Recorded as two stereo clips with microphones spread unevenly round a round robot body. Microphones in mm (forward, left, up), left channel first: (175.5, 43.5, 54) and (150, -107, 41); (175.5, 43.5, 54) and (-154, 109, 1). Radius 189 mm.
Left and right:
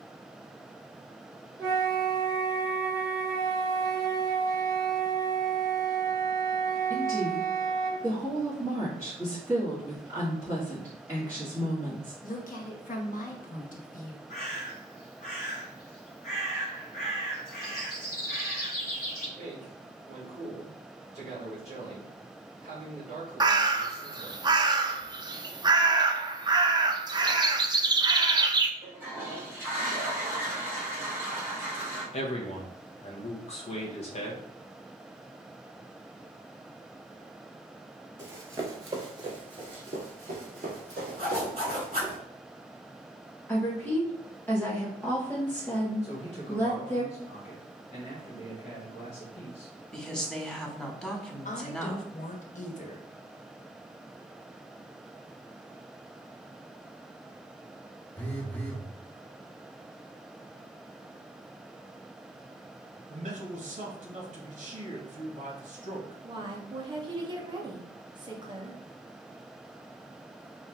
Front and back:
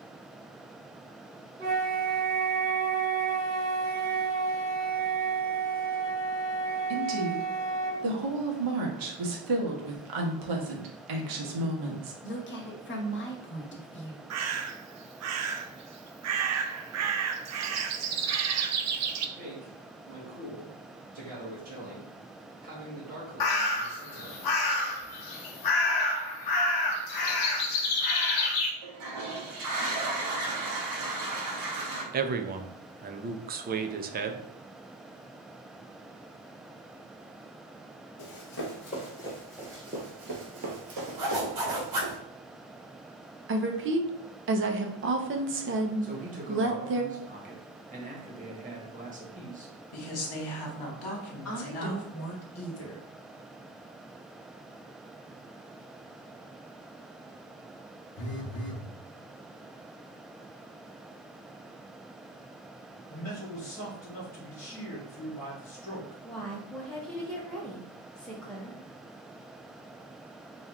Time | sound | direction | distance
1.6 | a flute | 125° right | 2 m
6.9 | a woman speaking | 175° right | 1.0 m
12.2 | a woman speaking | 50° left | 1.2 m
14.3 | a bird | 130° left | 0.6 m
19.4 | a man speaking | 135° right | 1.4 m
23.4 | a bird | 30° right | 0.6 m
28.8 | a toilet flushing | 175° right | 1.2 m
32.1 | a man speaking | 120° left | 0.5 m
38.2 | running footsteps | 25° right | 1.2 m
41.2 | a zipper | 165° right | 1.9 m
43.5 | a woman speaking | 160° left | 0.6 m
46.0 | a man speaking | 115° left | 1.2 m
49.9 | a woman speaking | 10° right | 1.3 m
51.5 | a woman speaking | 40° left | 1.1 m
58.2 | a phone buzzing | straight ahead | 0.8 m
63.1 | a man speaking | 100° right | 1.3 m
66.2 | a woman speaking | 110° right | 0.6 m